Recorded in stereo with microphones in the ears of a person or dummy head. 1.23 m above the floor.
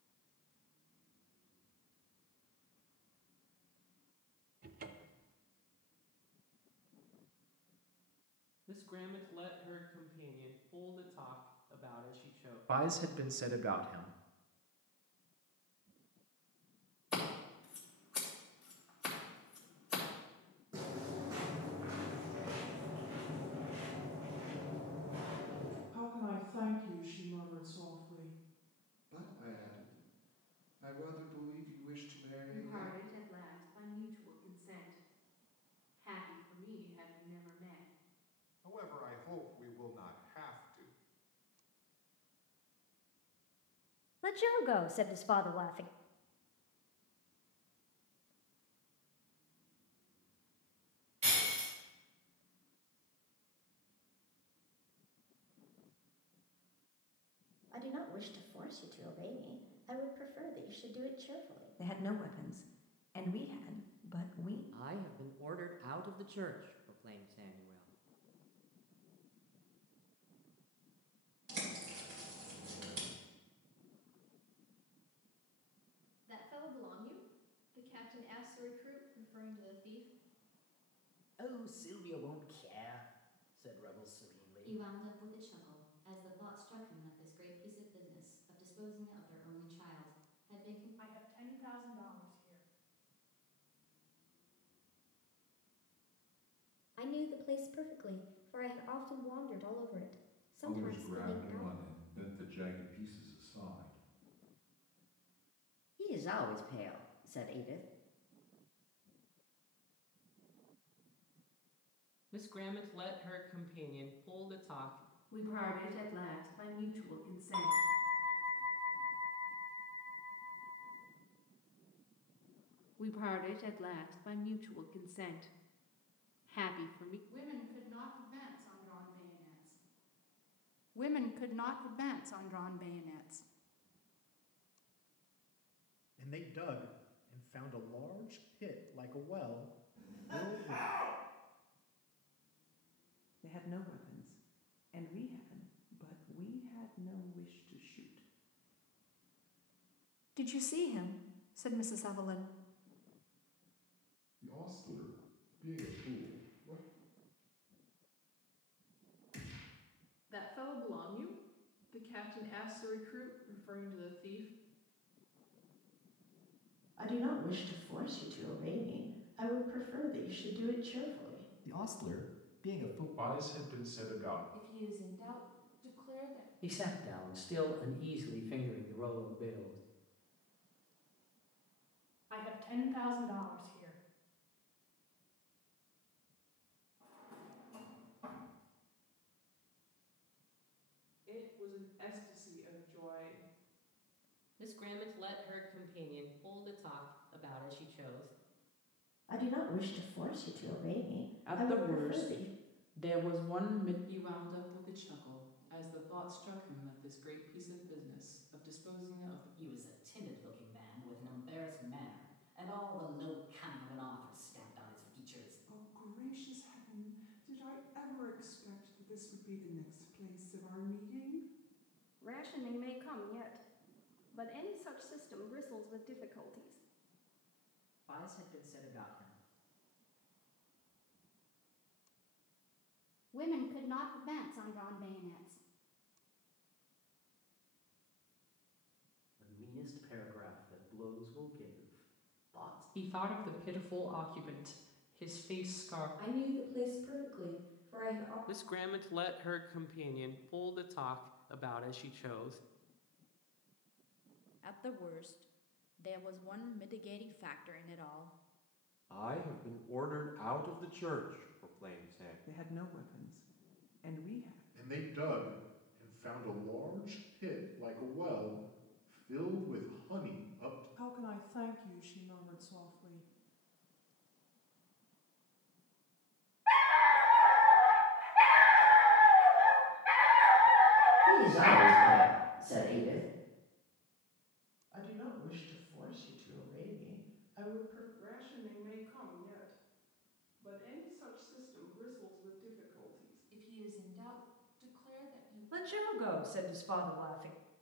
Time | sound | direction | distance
4.6 | a cupboard door | 45° right (ahead or behind) | 0.6 m
8.7 | a man speaking | 20° right (ahead or behind) | 1.4 m
12.7 | a man speaking | 60° right (ahead or behind) | 0.7 m
17.1 | scissors | 5° right (ahead or behind) | 3 m
20.7 | footsteps | 25° right (ahead or behind) | 4.5 m
25.9 | a woman speaking | 80° right | 5 m
29.1 | a man speaking | 45° right (ahead or behind) | 2 m
32.5 | a woman speaking | 20° right (ahead or behind) | 4 m
38.6 | a man speaking | 50° left (ahead or behind) | 1.7 m
44.2 | a woman speaking | 35° left (ahead or behind) | 0.5 m
51.2 | breaking glass | 35° right (ahead or behind) | 3 m
57.7 | a woman speaking | 20° right (ahead or behind) | 1.5 m
61.8 | a woman speaking | 15° left (ahead or behind) | 1.0 m
64.7 | a man speaking | 50° right (ahead or behind) | 0.6 m
71.5 | a bird | 60° right (ahead or behind) | 2.5 m
76.3 | a woman speaking | 40° right (ahead or behind) | 1.9 m
81.4 | a man speaking | 10° left (ahead or behind) | 1.2 m
84.6 | a woman speaking | 35° right (ahead or behind) | 3 m
91.0 | a woman speaking | 60° right (ahead or behind) | 3.5 m
97.0 | a woman speaking | 55° left (ahead or behind) | 0.8 m
100.6 | a man speaking | 75° right (ahead or behind) | 4 m
106.0 | a woman speaking | 45° left (ahead or behind) | 0.6 m
112.3 | a man speaking | 5° right (ahead or behind) | 1.7 m
115.3 | a woman speaking | 45° left (ahead or behind) | 2.5 m
117.5 | a bell | 30° right (ahead or behind) | 1.4 m
123.0 | a woman speaking | 45° left (ahead or behind) | 0.6 m
127.3 | a woman speaking | 70° right (ahead or behind) | 5 m
130.9 | a woman speaking | 55° left (ahead or behind) | 0.7 m
136.2 | a man speaking | 40° left (ahead or behind) | 0.9 m
139.9 | laughter | 40° right (ahead or behind) | 4.5 m
143.4 | a woman speaking | 35° left (ahead or behind) | 0.7 m
150.4 | a woman speaking | 55° left (ahead or behind) | 0.8 m
154.4 | a man speaking | 20° right (ahead or behind) | 1.9 m
155.8 | a gunshot | 70° right (ahead or behind) | 2.5 m
160.3 | a woman speaking | 10° left (ahead or behind) | 2.5 m
167.0 | a woman speaking | 30° right (ahead or behind) | 4 m
171.7 | a man speaking | 65° left (ahead or behind) | 1.5 m
173.2 | a man speaking | 35° right (ahead or behind) | 3 m
174.5 | a woman speaking | 30° right (ahead or behind) | 2.5 m
176.6 | a man speaking | 5° right (ahead or behind) | 2 m
182.3 | a woman speaking | 30° right (ahead or behind) | 2.5 m
187.0 | a drawer | 20° right (ahead or behind) | 3.5 m
191.3 | a woman speaking | 25° right (ahead or behind) | 4 m
194.6 | a man speaking | 40° right (ahead or behind) | 1.5 m
199.3 | a woman speaking | 55° left (ahead or behind) | 1.8 m
201.5 | a woman speaking | centre (ahead or behind) | 0.8 m
204.1 | a woman speaking | 65° right (ahead or behind) | 2.5 m
209.6 | a man speaking | 30° right (ahead or behind) | 4 m
215.7 | a woman speaking | 45° left (ahead or behind) | 1.3 m
222.2 | a woman speaking | 5° left (ahead or behind) | 1.6 m
228.1 | a man speaking | 50° left (ahead or behind) | 2 m
233.3 | a woman speaking | 20° left (ahead or behind) | 0.7 m
239.4 | a woman speaking | 15° right (ahead or behind) | 2 m
242.9 | a woman speaking | 5° right (ahead or behind) | 1.6 m
246.2 | a woman speaking | 25° right (ahead or behind) | 4.5 m
248.5 | a man speaking | 75° left (ahead or behind) | 0.6 m
254.6 | a woman speaking | 40° left (ahead or behind) | 0.6 m
259.1 | a man speaking | 10° left (ahead or behind) | 1.3 m
262.5 | a woman speaking | 45° left (ahead or behind) | 0.5 m
264.7 | a man speaking | 70° right (ahead or behind) | 2.5 m
271.0 | a woman speaking | 65° left (ahead or behind) | 1.3 m
276.7 | a dog barking | 5° right (ahead or behind) | 1.2 m
281.3 | a woman speaking | 60° right (ahead or behind) | 4 m
284.9 | a woman speaking | 30° right (ahead or behind) | 5 m
288.1 | a woman speaking | 35° right (ahead or behind) | 3 m
293.5 | a woman speaking | 30° right (ahead or behind) | 3.5 m
295.7 | a woman speaking | 70° right (ahead or behind) | 1.5 m